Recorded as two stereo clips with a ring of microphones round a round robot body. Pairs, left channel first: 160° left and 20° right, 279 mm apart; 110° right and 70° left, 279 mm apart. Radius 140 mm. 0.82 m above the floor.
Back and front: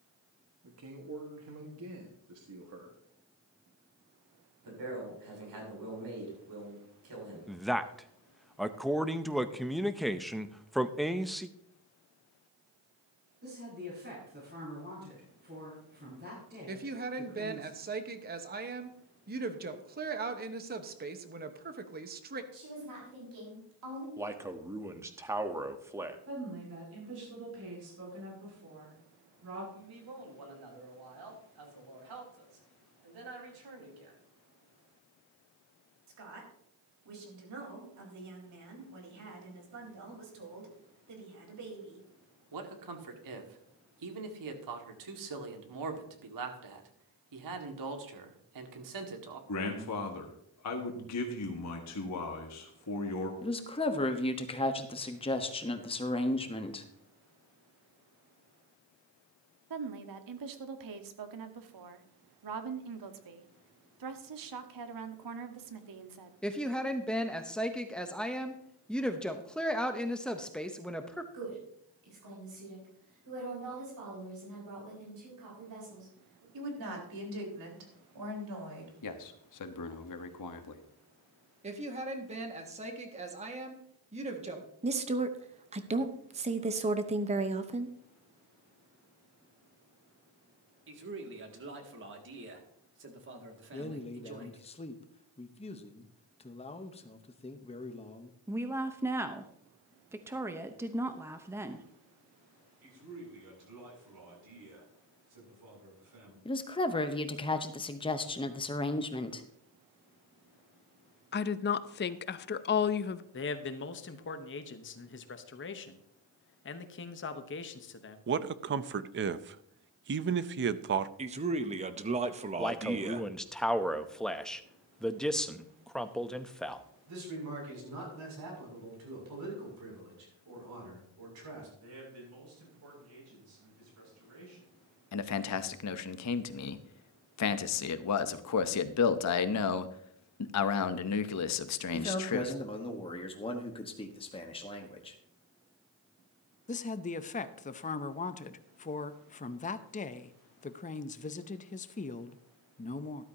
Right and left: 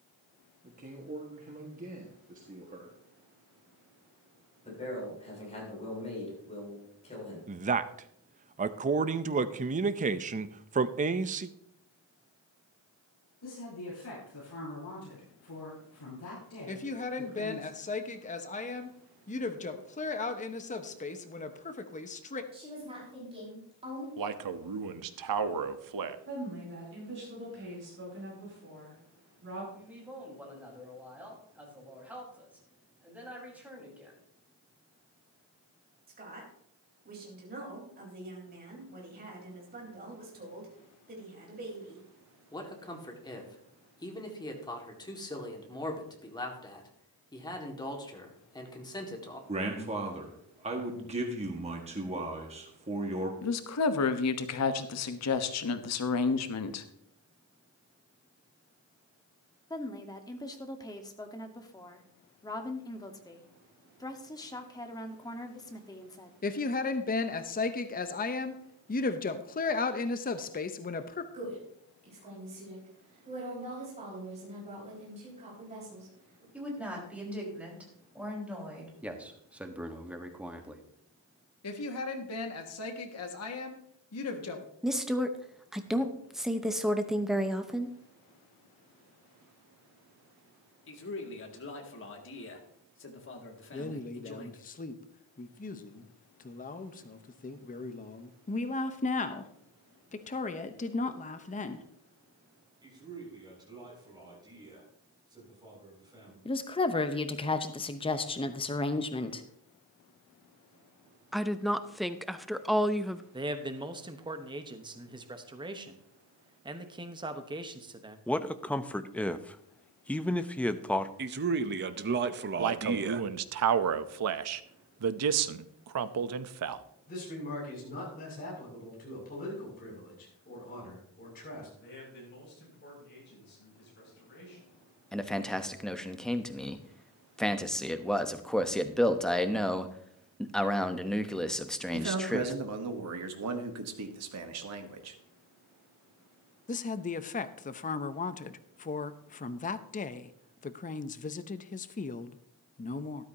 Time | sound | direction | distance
0.6 | a man speaking | 10° left | 1.5 m
4.7 | a man speaking | 45° right | 6.5 m
7.5 | a man speaking | 70° left | 0.5 m
13.4 | a woman speaking | 75° right | 7 m
16.7 | a woman speaking | 60° right | 1.1 m
22.5 | a woman speaking | 5° right | 5 m
24.2 | a man speaking | 60° left | 1.0 m
26.3 | a woman speaking | 20° left | 8 m
29.7 | a man speaking | 15° right | 4.5 m
36.1 | a woman speaking | 10° left | 4 m
42.5 | a man speaking | 35° right | 1.9 m
49.5 | a man speaking | 135° left | 1.5 m
53.4 | a woman speaking | 135° right | 1.0 m
59.7 | a woman speaking | 35° right | 1.3 m
66.4 | a woman speaking | 120° right | 0.7 m
71.3 | a woman speaking | straight ahead | 5 m
76.5 | a woman speaking | 20° right | 4 m
79.0 | a man speaking | 155° left | 1.2 m
81.6 | a woman speaking | 85° right | 1.7 m
84.8 | a woman speaking | 20° right | 0.8 m
90.9 | a man speaking | 70° right | 2 m
93.7 | a man speaking | 150° right | 0.9 m
98.5 | a woman speaking | 95° right | 0.7 m
102.8 | a man speaking | 10° right | 7.5 m
106.5 | a woman speaking | 155° right | 0.8 m
111.3 | a woman speaking | 160° left | 0.5 m
113.3 | a man speaking | 135° left | 1.0 m
118.3 | a man speaking | 30° right | 0.5 m
121.2 | a man speaking | 35° left | 0.7 m
122.6 | a man speaking | 70° left | 0.7 m
127.1 | a man speaking | 50° right | 7 m
131.8 | a man speaking | 60° right | 8 m
135.1 | a man speaking | 160° left | 0.8 m
141.9 | a man speaking | 90° left | 1.2 m
146.7 | a woman speaking | 155° right | 0.6 m